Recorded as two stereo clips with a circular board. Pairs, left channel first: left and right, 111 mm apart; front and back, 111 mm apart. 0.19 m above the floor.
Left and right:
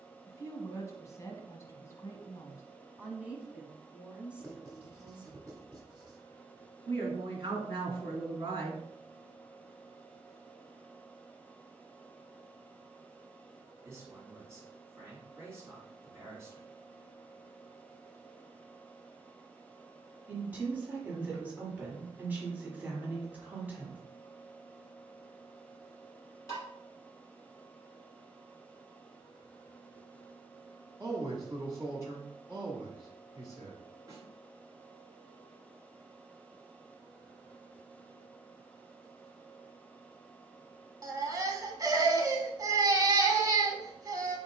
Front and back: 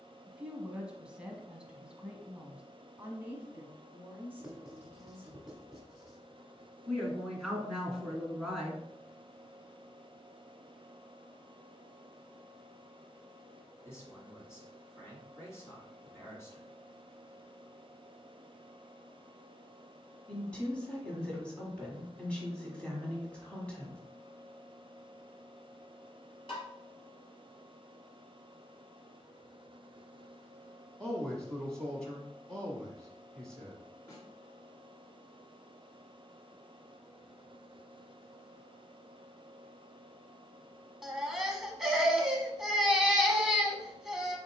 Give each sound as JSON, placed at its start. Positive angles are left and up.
{"t": 0.3, "sound": "a woman speaking", "azimuth_deg": 105, "distance_m": 1.1}
{"t": 3.0, "sound": "a woman speaking", "azimuth_deg": -145, "distance_m": 1.1}
{"t": 4.4, "sound": "writing", "azimuth_deg": -100, "distance_m": 1.3}
{"t": 6.9, "sound": "a woman speaking", "azimuth_deg": -85, "distance_m": 1.8}
{"t": 13.8, "sound": "a man speaking", "azimuth_deg": -45, "distance_m": 1.7}
{"t": 20.3, "sound": "a woman speaking", "azimuth_deg": -55, "distance_m": 1.5}
{"t": 26.5, "sound": "tapping", "azimuth_deg": 35, "distance_m": 2.0}
{"t": 31.0, "sound": "a man speaking", "azimuth_deg": -80, "distance_m": 1.2}
{"t": 34.1, "sound": "a snare drum", "azimuth_deg": -45, "distance_m": 2.0}
{"t": 41.0, "sound": "a baby crying", "azimuth_deg": -95, "distance_m": 0.8}